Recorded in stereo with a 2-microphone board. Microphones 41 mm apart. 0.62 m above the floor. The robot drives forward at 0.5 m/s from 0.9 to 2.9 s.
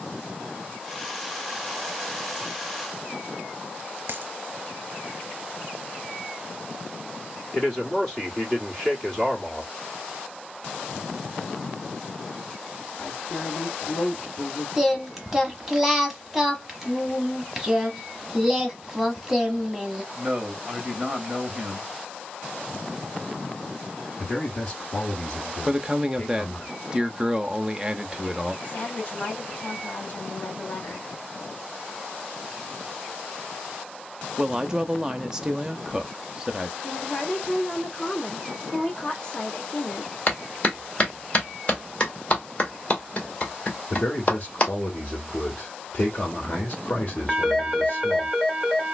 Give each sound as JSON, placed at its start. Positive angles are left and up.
{"t": 4.1, "sound": "a dropped coin", "side_deg": -60, "distance_m": 0.8}
{"t": 7.5, "sound": "a man speaking", "side_deg": 10, "distance_m": 1.8}
{"t": 13.0, "sound": "a woman speaking", "side_deg": 30, "distance_m": 1.3}
{"t": 14.8, "sound": "singing", "side_deg": -5, "distance_m": 1.1}
{"t": 20.1, "sound": "a man speaking", "side_deg": -20, "distance_m": 1.1}
{"t": 24.2, "sound": "a man speaking", "side_deg": 30, "distance_m": 1.3}
{"t": 25.7, "sound": "a man speaking", "side_deg": -20, "distance_m": 0.5}
{"t": 28.6, "sound": "a woman speaking", "side_deg": 45, "distance_m": 1.7}
{"t": 34.4, "sound": "a woman speaking", "side_deg": -20, "distance_m": 0.5}
{"t": 36.8, "sound": "a woman speaking", "side_deg": 20, "distance_m": 1.3}
{"t": 40.3, "sound": "a clap", "side_deg": 30, "distance_m": 1.7}
{"t": 43.9, "sound": "a man speaking", "side_deg": 35, "distance_m": 1.3}
{"t": 47.3, "sound": "a phone ringing", "side_deg": 0, "distance_m": 1.1}